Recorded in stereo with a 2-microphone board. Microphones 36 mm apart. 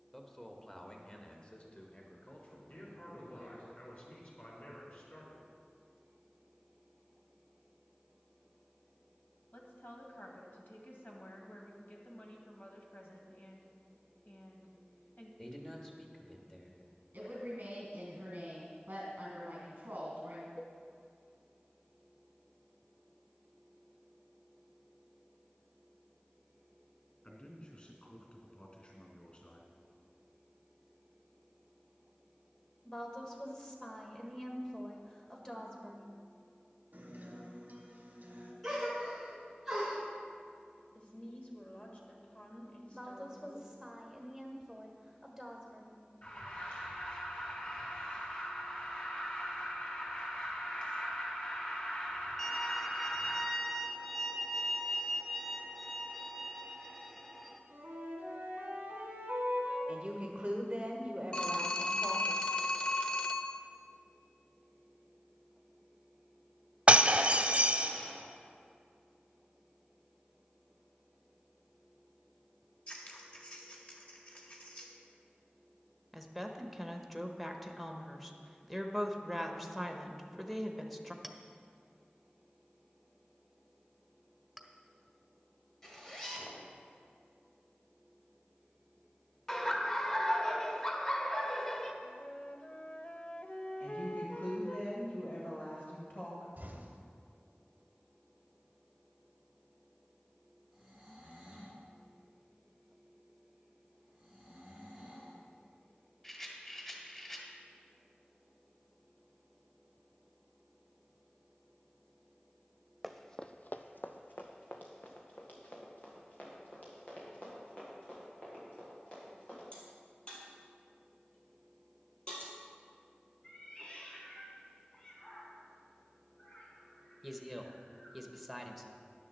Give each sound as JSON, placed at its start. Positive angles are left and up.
{"t": 0.1, "sound": "a man speaking", "side_deg": 5, "distance_m": 1.1}
{"t": 2.7, "sound": "a man speaking", "side_deg": 55, "distance_m": 3.5}
{"t": 9.5, "sound": "a woman speaking", "side_deg": 65, "distance_m": 2.0}
{"t": 15.4, "sound": "a man speaking", "side_deg": 20, "distance_m": 1.5}
{"t": 17.1, "sound": "a woman speaking", "side_deg": -55, "distance_m": 2.5}
{"t": 20.6, "sound": "a cowbell", "side_deg": 40, "distance_m": 0.9}
{"t": 27.2, "sound": "a man speaking", "side_deg": 35, "distance_m": 3.0}
{"t": 32.9, "sound": "a woman speaking", "side_deg": 15, "distance_m": 1.8}
{"t": 36.9, "sound": "a guitar", "side_deg": -50, "distance_m": 1.9}
{"t": 38.6, "sound": "a gasp", "side_deg": -5, "distance_m": 3.5}
{"t": 41.0, "sound": "a woman speaking", "side_deg": 35, "distance_m": 1.7}
{"t": 42.9, "sound": "a woman speaking", "side_deg": 0, "distance_m": 1.3}
{"t": 46.2, "sound": "an alarm", "side_deg": 45, "distance_m": 3.0}
{"t": 52.4, "sound": "a violin", "side_deg": 10, "distance_m": 1.1}
{"t": 57.7, "sound": "a flute", "side_deg": -60, "distance_m": 2.5}
{"t": 59.9, "sound": "a woman speaking", "side_deg": -30, "distance_m": 1.4}
{"t": 61.3, "sound": "a phone ringing", "side_deg": 25, "distance_m": 0.7}
{"t": 66.9, "sound": "breaking glass", "side_deg": -35, "distance_m": 0.7}
{"t": 72.9, "sound": "scissors", "side_deg": 35, "distance_m": 1.6}
{"t": 76.1, "sound": "a woman speaking", "side_deg": 0, "distance_m": 1.0}
{"t": 81.2, "sound": "a clink", "side_deg": 0, "distance_m": 0.8}
{"t": 85.8, "sound": "a zipper", "side_deg": 15, "distance_m": 2.0}
{"t": 89.5, "sound": "laughter", "side_deg": 15, "distance_m": 1.1}
{"t": 92.0, "sound": "a flute", "side_deg": 35, "distance_m": 0.6}
{"t": 93.8, "sound": "a woman speaking", "side_deg": 50, "distance_m": 1.8}
{"t": 96.6, "sound": "an explosion", "side_deg": -55, "distance_m": 1.1}
{"t": 100.7, "sound": "snoring", "side_deg": -5, "distance_m": 4.5}
{"t": 106.2, "sound": "a rattle", "side_deg": 15, "distance_m": 1.7}
{"t": 113.0, "sound": "running footsteps", "side_deg": 0, "distance_m": 0.9}
{"t": 119.7, "sound": "a crack", "side_deg": 30, "distance_m": 3.5}
{"t": 123.4, "sound": "a cat meowing", "side_deg": 30, "distance_m": 2.0}
{"t": 127.2, "sound": "a man speaking", "side_deg": 0, "distance_m": 1.0}